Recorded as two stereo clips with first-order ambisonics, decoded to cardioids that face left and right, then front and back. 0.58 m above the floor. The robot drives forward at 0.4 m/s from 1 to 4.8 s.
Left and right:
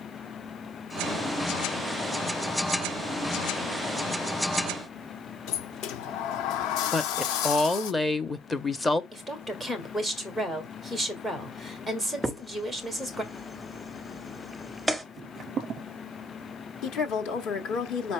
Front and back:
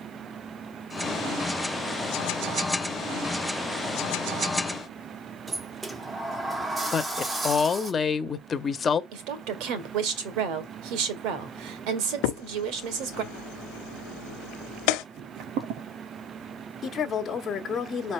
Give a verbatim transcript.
But it all lay with the result. If Doctor Kemp wished to row, he should row. And since the Jewish Missus Grant... He dribbled over a girl he loved.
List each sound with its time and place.
5.5 s a sliding door: 105° left, 0.6 m
6.9 s a woman speaking: 35° left, 0.6 m
9.1 s a woman speaking: 175° left, 1.6 m
12.2 s a crack: straight ahead, 0.9 m
15.2 s footsteps: 155° right, 1.7 m
16.8 s a woman speaking: 75° left, 1.4 m